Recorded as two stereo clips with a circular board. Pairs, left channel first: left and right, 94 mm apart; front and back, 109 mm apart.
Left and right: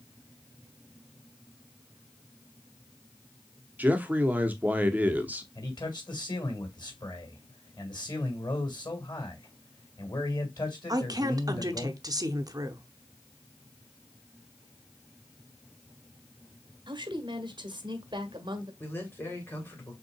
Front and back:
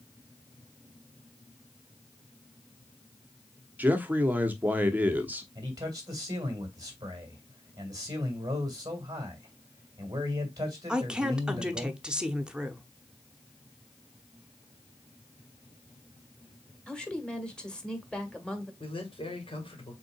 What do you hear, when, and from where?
3.8 s a man speaking: 130° right, 0.9 m
5.5 s a man speaking: 125° left, 2.5 m
10.9 s a woman speaking: 100° right, 0.8 m
16.9 s a woman speaking: 80° right, 1.3 m
18.8 s a man speaking: 25° left, 3 m